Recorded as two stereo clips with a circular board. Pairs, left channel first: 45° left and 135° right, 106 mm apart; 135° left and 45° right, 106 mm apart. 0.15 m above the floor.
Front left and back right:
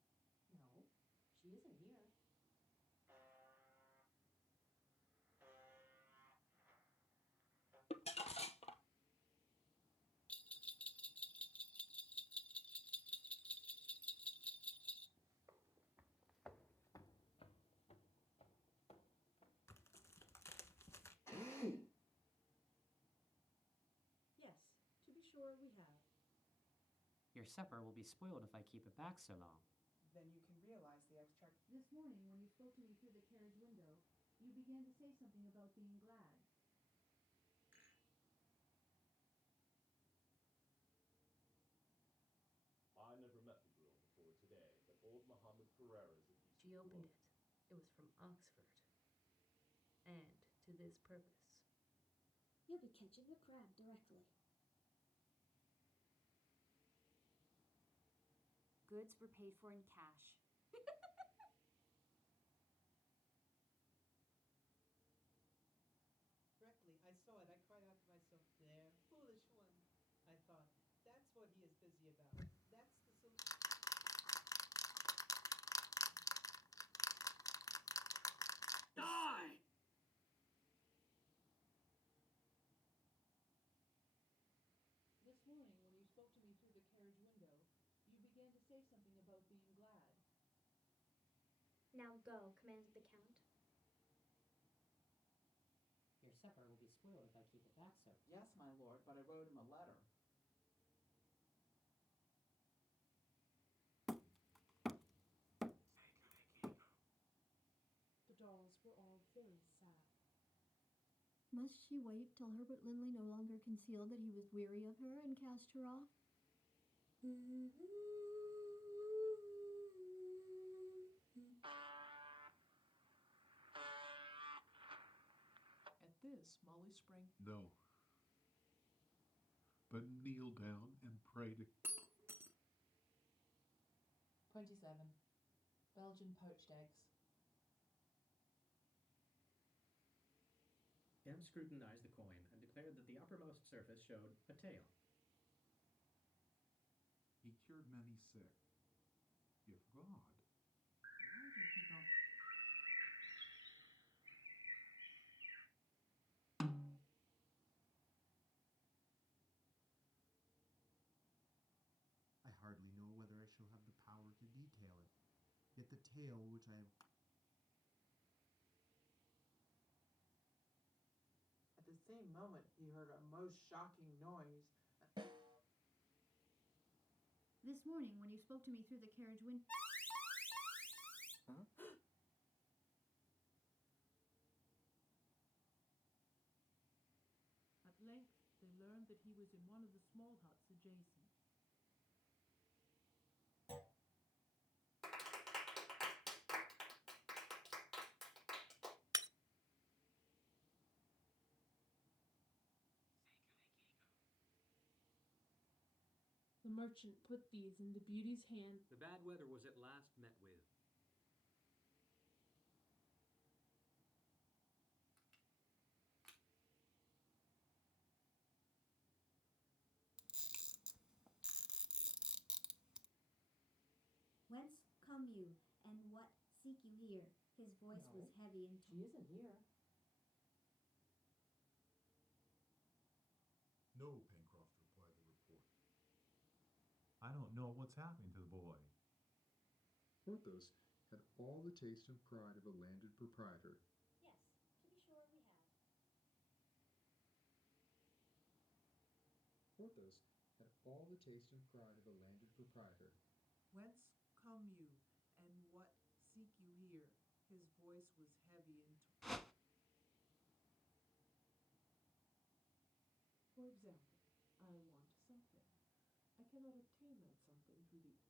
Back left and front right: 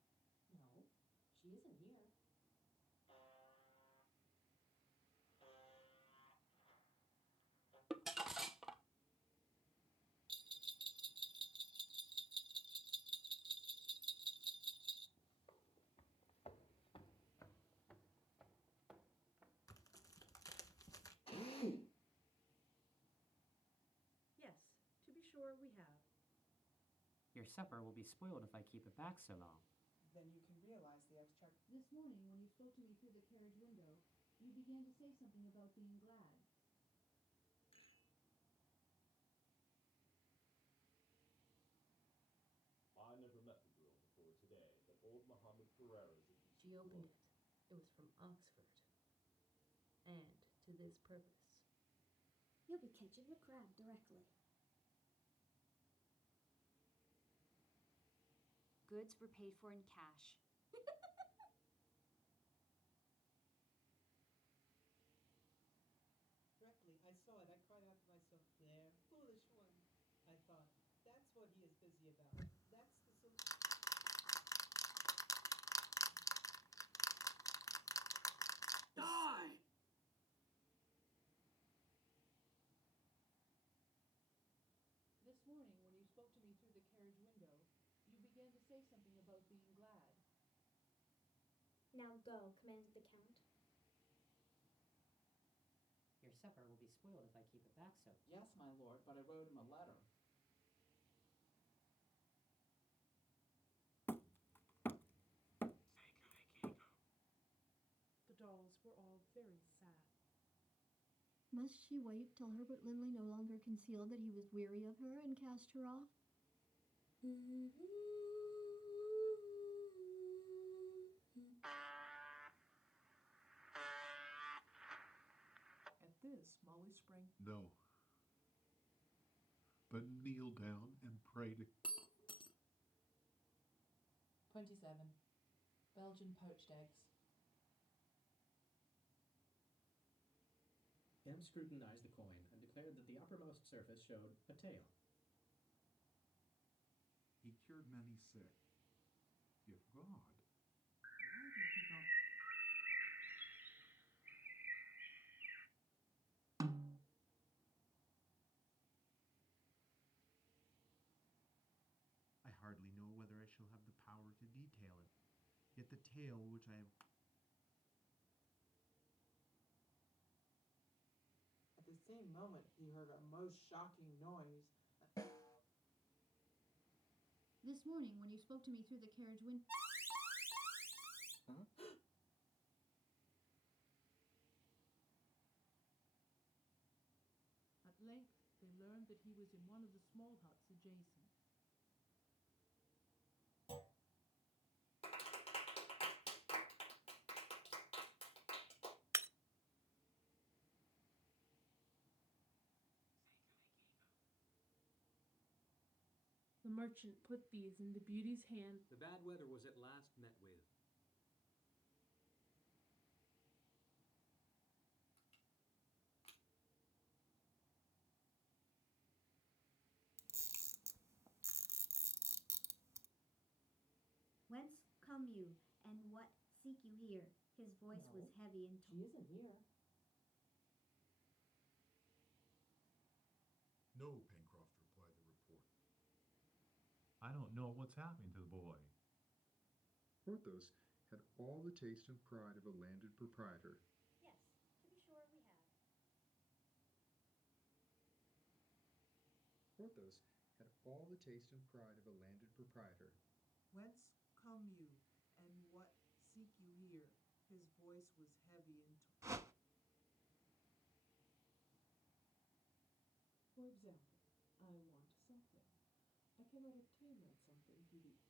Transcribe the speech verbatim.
No, she isn't here. Yes, to be sure we have. Your supper will be spoiled if I keep it back so long. Then you can realize the exchequer. This morning, when you spoke to me through the carriage window, you began to say something about being glad. I never met the girl before today, but old Mohammed Pereira's. She opened it. It was from Oxford. And to this purpose. You'll be catching the crab directly. Goods were paid for in cash. Directly, I saw it. I cried out to myself, there, foolish one. I thought, that's what he is busy about. That's the solution. Die! This morning, when you spoke to me through the carriage window, you began to say something about being glad. Now go, commanded the Count. Your supper will be spoiled if I keep it back so. Yes, my lord, but I wrote him a letter. The dolls were all very sad. Must she wait till Herbert Linley no longer concealed that he was weary of her and cast her off? At this, Molly sprang. No. But kneel down and pray to... twenty-seven. Belgian poached eggs. M scrutinized the coin and declared that the uppermost surface showed a tail. He cured many sick. If God, why did he not... I hardly know whether I shall have the power to detail it. Yet the tale which I have... At the same moment, he heard a most shocking noise. This morning, when you spoke to me through the carriage window... Huh? At length, they learned that he was in one of the small huts adjacent. The merchant put these in the beauty's hand. The bad weather was at last met with. Whence come you, and what seek you here? His voice no, was heavy and... She isn't here. No, Pencroft replied the report. I don't know what's happening to the boy. Porthos had all the taste and pride of a landed proprietor. Yes, to be sure we have. Porthos had all the taste and pride of a landed proprietor. Whence come you, and what seek you here? His voice was heavy and... T- For example, I want something. I cannot obtain that something through the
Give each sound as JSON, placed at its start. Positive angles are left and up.
{"t": 0.5, "sound": "a woman speaking", "azimuth_deg": 145, "distance_m": 5.5}
{"t": 3.1, "sound": "a buzzer", "azimuth_deg": 155, "distance_m": 4.5}
{"t": 7.9, "sound": "crumpling", "azimuth_deg": 45, "distance_m": 1.0}
{"t": 10.3, "sound": "a bell", "azimuth_deg": -30, "distance_m": 0.5}
{"t": 15.2, "sound": "footsteps", "azimuth_deg": 165, "distance_m": 1.8}
{"t": 19.7, "sound": "tearing paper", "azimuth_deg": 100, "distance_m": 1.2}
{"t": 21.3, "sound": "a drill", "azimuth_deg": 110, "distance_m": 4.0}
{"t": 24.4, "sound": "a woman speaking", "azimuth_deg": 65, "distance_m": 2.5}
{"t": 27.4, "sound": "a man speaking", "azimuth_deg": 135, "distance_m": 1.0}
{"t": 30.0, "sound": "a woman speaking", "azimuth_deg": 120, "distance_m": 6.5}
{"t": 31.7, "sound": "a woman speaking", "azimuth_deg": 160, "distance_m": 3.0}
{"t": 37.7, "sound": "a rattle", "azimuth_deg": 150, "distance_m": 5.5}
{"t": 43.0, "sound": "a man speaking", "azimuth_deg": 130, "distance_m": 5.0}
{"t": 46.6, "sound": "a woman speaking", "azimuth_deg": -45, "distance_m": 2.5}
{"t": 52.7, "sound": "a woman speaking", "azimuth_deg": 30, "distance_m": 4.0}
{"t": 58.9, "sound": "a woman speaking", "azimuth_deg": -155, "distance_m": 1.2}
{"t": 60.7, "sound": "a giggle", "azimuth_deg": -55, "distance_m": 1.0}
{"t": 66.6, "sound": "a man speaking", "azimuth_deg": 140, "distance_m": 3.5}
{"t": 72.3, "sound": "ticking", "azimuth_deg": 90, "distance_m": 0.7}
{"t": 79.0, "sound": "a shout", "azimuth_deg": -30, "distance_m": 1.7}
{"t": 85.2, "sound": "a woman speaking", "azimuth_deg": 35, "distance_m": 3.5}
{"t": 91.9, "sound": "a woman speaking", "azimuth_deg": 145, "distance_m": 2.5}
{"t": 96.2, "sound": "a man speaking", "azimuth_deg": 45, "distance_m": 3.5}
{"t": 98.3, "sound": "a woman speaking", "azimuth_deg": 105, "distance_m": 5.5}
{"t": 104.1, "sound": "hammering", "azimuth_deg": 135, "distance_m": 0.6}
{"t": 105.9, "sound": "whispering", "azimuth_deg": -145, "distance_m": 1.8}
{"t": 108.3, "sound": "a woman speaking", "azimuth_deg": 60, "distance_m": 3.0}
{"t": 111.5, "sound": "a woman speaking", "azimuth_deg": 10, "distance_m": 1.4}
{"t": 117.2, "sound": "singing", "azimuth_deg": 170, "distance_m": 1.5}
{"t": 121.6, "sound": "a buzzer", "azimuth_deg": -130, "distance_m": 0.6}
{"t": 126.0, "sound": "a woman speaking", "azimuth_deg": -35, "distance_m": 1.1}
{"t": 127.4, "sound": "a man speaking", "azimuth_deg": 95, "distance_m": 1.3}
{"t": 131.8, "sound": "breaking glass", "azimuth_deg": 160, "distance_m": 1.0}
{"t": 134.5, "sound": "a woman speaking", "azimuth_deg": 100, "distance_m": 5.5}
{"t": 141.2, "sound": "a man speaking", "azimuth_deg": 120, "distance_m": 2.5}
{"t": 147.4, "sound": "a man speaking", "azimuth_deg": 100, "distance_m": 1.7}
{"t": 151.0, "sound": "a bird", "azimuth_deg": -105, "distance_m": 1.2}
{"t": 156.6, "sound": "a snare drum", "azimuth_deg": -45, "distance_m": 1.1}
{"t": 162.4, "sound": "a man speaking", "azimuth_deg": -155, "distance_m": 1.3}
{"t": 167.0, "sound": "crushing", "azimuth_deg": 70, "distance_m": 1.2}
{"t": 171.8, "sound": "a woman speaking", "azimuth_deg": 125, "distance_m": 6.0}
{"t": 175.2, "sound": "a snare drum", "azimuth_deg": -175, "distance_m": 1.2}
{"t": 177.6, "sound": "a woman speaking", "azimuth_deg": -70, "distance_m": 1.8}
{"t": 179.7, "sound": "an alarm", "azimuth_deg": -10, "distance_m": 2.5}
{"t": 181.5, "sound": "breathing", "azimuth_deg": 115, "distance_m": 1.3}
{"t": 187.8, "sound": "a woman speaking", "azimuth_deg": 105, "distance_m": 1.5}
{"t": 193.7, "sound": "a clunk", "azimuth_deg": 115, "distance_m": 3.0}
{"t": 195.0, "sound": "a clap", "azimuth_deg": 135, "distance_m": 5.0}
{"t": 199.1, "sound": "breaking glass", "azimuth_deg": -95, "distance_m": 0.5}
{"t": 203.2, "sound": "whispering", "azimuth_deg": -45, "distance_m": 1.6}
{"t": 206.6, "sound": "a woman speaking", "azimuth_deg": 25, "distance_m": 2.5}
{"t": 208.9, "sound": "a man speaking", "azimuth_deg": 155, "distance_m": 1.5}
{"t": 215.2, "sound": "crushing", "azimuth_deg": 135, "distance_m": 4.5}
{"t": 220.2, "sound": "a camera shutter", "azimuth_deg": -60, "distance_m": 0.7}
{"t": 224.5, "sound": "a woman speaking", "azimuth_deg": 60, "distance_m": 1.6}
{"t": 227.9, "sound": "a woman speaking", "azimuth_deg": 135, "distance_m": 4.0}
{"t": 233.9, "sound": "a man speaking", "azimuth_deg": -135, "distance_m": 1.2}
{"t": 237.2, "sound": "a man speaking", "azimuth_deg": -115, "distance_m": 1.3}
{"t": 240.3, "sound": "a man speaking", "azimuth_deg": 30, "distance_m": 1.9}
{"t": 244.2, "sound": "a woman speaking", "azimuth_deg": 35, "distance_m": 4.0}
{"t": 249.8, "sound": "a man speaking", "azimuth_deg": 45, "distance_m": 3.0}
{"t": 253.7, "sound": "a woman speaking", "azimuth_deg": 170, "distance_m": 1.9}
{"t": 259.2, "sound": "a whoosh", "azimuth_deg": -40, "distance_m": 0.9}
{"t": 263.6, "sound": "a woman speaking", "azimuth_deg": 150, "distance_m": 5.5}